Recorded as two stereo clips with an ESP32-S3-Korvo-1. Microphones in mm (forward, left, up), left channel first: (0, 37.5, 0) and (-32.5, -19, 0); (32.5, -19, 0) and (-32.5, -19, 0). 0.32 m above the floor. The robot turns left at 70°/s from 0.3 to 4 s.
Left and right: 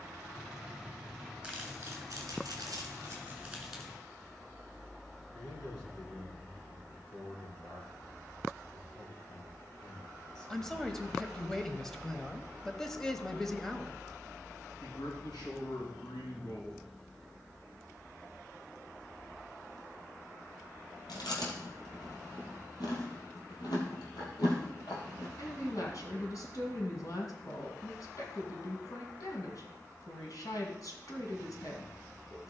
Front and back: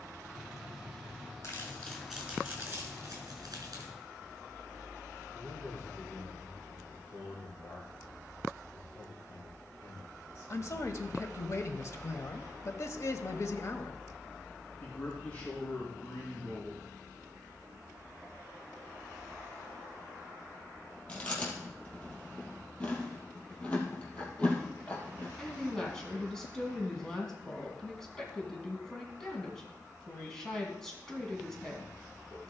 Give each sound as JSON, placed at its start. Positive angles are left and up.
{"t": 1.4, "sound": "crumpling", "azimuth_deg": -50, "distance_m": 3.0}
{"t": 5.3, "sound": "a man speaking", "azimuth_deg": 50, "distance_m": 4.5}
{"t": 10.5, "sound": "a man speaking", "azimuth_deg": -20, "distance_m": 1.2}
{"t": 14.8, "sound": "a man speaking", "azimuth_deg": 65, "distance_m": 4.5}
{"t": 21.1, "sound": "chewing", "azimuth_deg": 70, "distance_m": 3.0}
{"t": 25.4, "sound": "a woman speaking", "azimuth_deg": 80, "distance_m": 2.5}